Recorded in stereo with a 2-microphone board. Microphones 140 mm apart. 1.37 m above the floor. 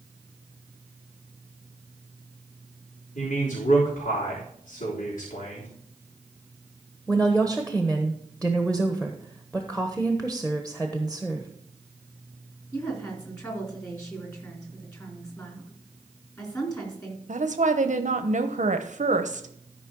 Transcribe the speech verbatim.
He means rook pie, Sylvie explained. When Alyosha came in, dinner was over, but coffee and preserves had been served. You have had some trouble today, she returned with a charming smile. I sometimes think... That is why they did not know her at first.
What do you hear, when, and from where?
3.1 s a man speaking: 70° left (ahead or behind), 4 m
7.1 s a woman speaking: 10° left (ahead or behind), 1.0 m
12.7 s a woman speaking: 25° left (ahead or behind), 3.5 m
17.3 s a woman speaking: 60° right (ahead or behind), 0.9 m